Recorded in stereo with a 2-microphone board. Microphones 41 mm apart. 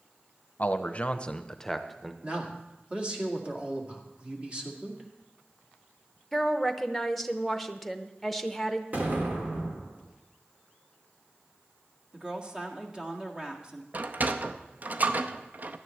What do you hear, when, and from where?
0.6 s a man speaking: 45° left (ahead or behind), 0.7 m; by 2.1 s centre (ahead or behind), 0.9 m
2.2 s a man speaking: 25° right (ahead or behind), 2 m
6.3 s a woman speaking: 5° left (ahead or behind), 0.8 m
8.9 s an explosion: 50° right (ahead or behind), 2 m
12.1 s a woman speaking: 25° right (ahead or behind), 1.6 m
13.9 s a sliding door: 45° right (ahead or behind), 0.6 m